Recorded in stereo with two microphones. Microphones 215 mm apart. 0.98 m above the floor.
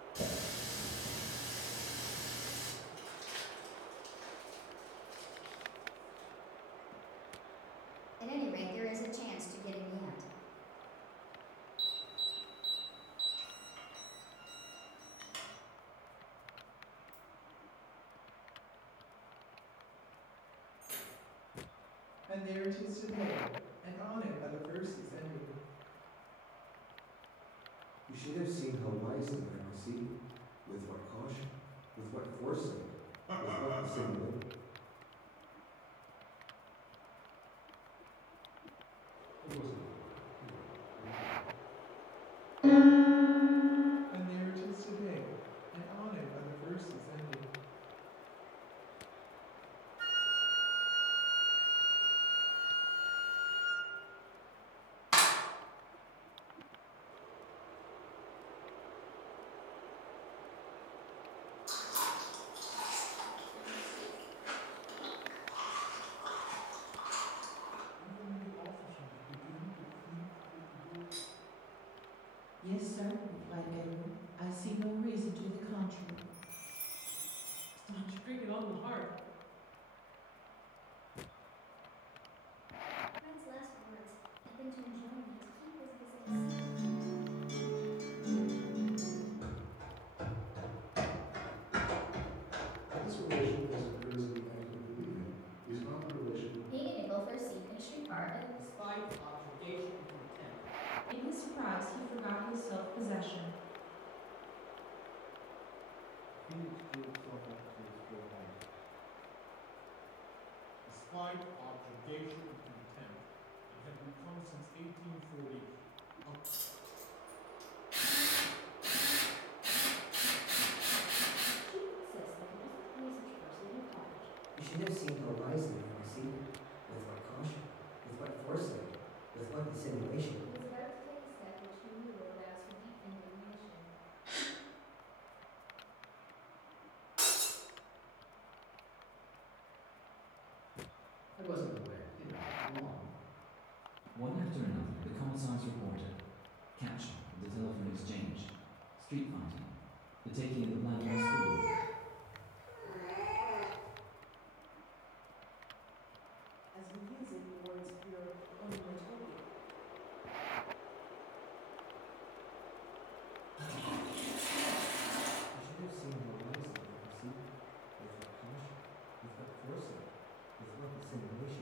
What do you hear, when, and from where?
0.1 s a running tap: 80° left, 0.9 m
2.8 s crumpling: 30° right (ahead or behind), 1.9 m
8.2 s a woman speaking: 15° left (ahead or behind), 0.7 m
11.8 s an alarm: 75° right (ahead or behind), 0.9 m
17.1 s a ringtone: 70° right (ahead or behind), 1.6 m
20.8 s keys jangling: 45° right (ahead or behind), 1.0 m
22.3 s a woman speaking: 65° right (ahead or behind), 1.7 m
28.1 s a man speaking: 65° right (ahead or behind), 1.5 m
33.3 s laughter: 30° right (ahead or behind), 0.5 m
39.4 s a man speaking: 45° right (ahead or behind), 1.1 m
42.6 s a piano: 20° right (ahead or behind), 1.0 m
44.1 s a woman speaking: 30° left (ahead or behind), 0.7 m
50.0 s a flute: 30° right (ahead or behind), 1.5 m
55.1 s a clap: centre (ahead or behind), 1.3 m
61.7 s chewing: 65° right (ahead or behind), 1.2 m
68.0 s a man speaking: 15° left (ahead or behind), 0.7 m
71.1 s a clink: 25° right (ahead or behind), 1.5 m
72.6 s a woman speaking: 60° right (ahead or behind), 1.5 m
76.3 s a chime: 55° right (ahead or behind), 1.8 m
77.8 s a woman speaking: 70° right (ahead or behind), 0.9 m
83.2 s a woman speaking: 75° right (ahead or behind), 1.9 m
86.3 s a guitar: 65° left (ahead or behind), 0.7 m
89.4 s running footsteps: 25° right (ahead or behind), 1.6 m; by 93.9 s 45° right (ahead or behind), 2.5 m
92.9 s a man speaking: 80° right, 1.8 m
96.7 s a woman speaking: 10° left (ahead or behind), 0.9 m
98.6 s a man speaking: 20° right (ahead or behind), 1.6 m
101.1 s a woman speaking: 25° left (ahead or behind), 0.7 m
106.3 s a man speaking: 5° left (ahead or behind), 1.2 m
110.9 s a man speaking: 30° left (ahead or behind), 0.9 m
116.4 s a dropped coin: 75° right (ahead or behind), 1.3 m
117.9 s a drill: 90° right, 1.8 m
121.6 s a woman speaking: centre (ahead or behind), 1.3 m
124.5 s a man speaking: 25° right (ahead or behind), 1.6 m
130.4 s a woman speaking: 15° right (ahead or behind), 0.8 m
134.2 s a gasp: 50° right (ahead or behind), 1.0 m
137.2 s breaking glass: 20° right (ahead or behind), 1.5 m
141.4 s a man speaking: 35° right (ahead or behind), 1.5 m
144.2 s a man speaking: 30° right (ahead or behind), 0.7 m
151.0 s a cat meowing: 40° left (ahead or behind), 1.1 m
156.7 s a woman speaking: 60° right (ahead or behind), 1.9 m
163.6 s a toilet flushing: 60° left (ahead or behind), 0.9 m
165.5 s a man speaking: 55° left (ahead or behind), 1.3 m